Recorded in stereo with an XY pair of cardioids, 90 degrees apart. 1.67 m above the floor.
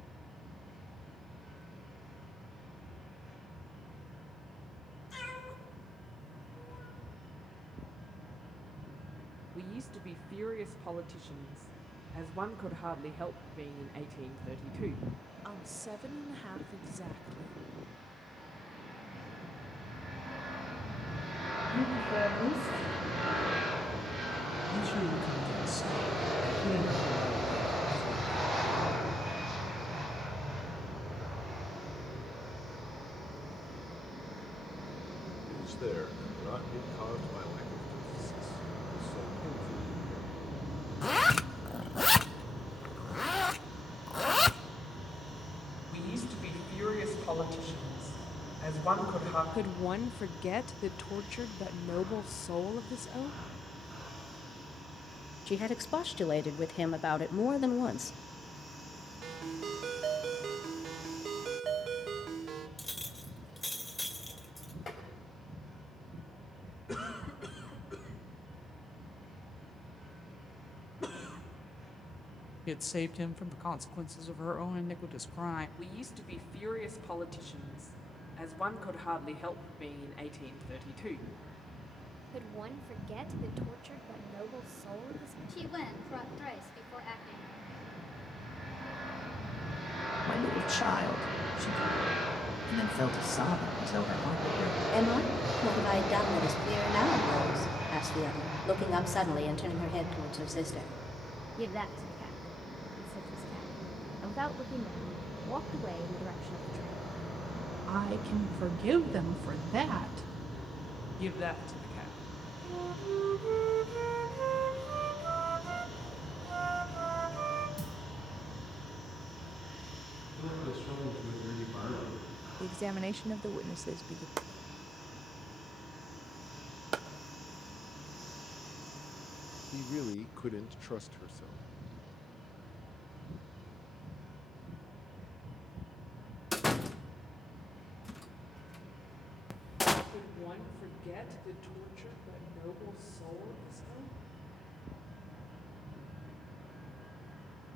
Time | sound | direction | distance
5.1 | a cat meowing | 55° left | 6.5 m
9.6 | a woman speaking | 30° right | 1.0 m
15.4 | a woman speaking | 15° right | 1.4 m
21.7 | a woman speaking | 40° left | 4.5 m
24.7 | a man speaking | 40° left | 7.5 m
35.5 | a man speaking | 35° left | 5.5 m
41.0 | a zipper | 25° left | 0.6 m
45.9 | a woman speaking | 35° left | 9.5 m
49.5 | a woman speaking | 70° left | 0.6 m
55.5 | a woman speaking | 50° left | 0.8 m
59.2 | a ringtone | 60° right | 3 m
62.8 | a clink | 15° left | 3.5 m
64.9 | tapping | 55° left | 6 m
66.9 | a cough | 25° left | 4.5 m
72.7 | a woman speaking | 35° left | 1.5 m
75.8 | a woman speaking | 25° left | 4 m
82.3 | a woman speaking | 50° right | 1.6 m
85.5 | a woman speaking | 45° left | 4.5 m
90.3 | a man speaking | 60° left | 3 m
94.9 | a woman speaking | 30° left | 5 m
101.6 | a woman speaking | 5° right | 1.4 m
107.9 | a woman speaking | 55° right | 1.6 m
111.2 | a woman speaking | 45° left | 2 m
112.6 | a flute | 50° right | 2.5 m
117.8 | a thud | 5° right | 3 m
120.4 | a man speaking | 60° left | 9.5 m
122.6 | a woman speaking | 15° right | 0.6 m
124.4 | chopping | 50° right | 1.3 m
129.7 | a man speaking | 55° left | 0.6 m
136.5 | a door slam | 20° left | 1.4 m
140.1 | a woman speaking | 70° left | 5 m